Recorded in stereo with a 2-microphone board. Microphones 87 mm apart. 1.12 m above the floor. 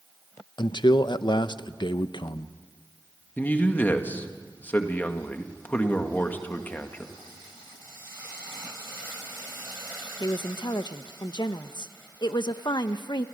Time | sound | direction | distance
0.6 | a man speaking | 60° left (ahead or behind) | 0.8 m
3.4 | a man speaking | 20° left (ahead or behind) | 1.9 m
10.2 | a woman speaking | 55° left (ahead or behind) | 0.9 m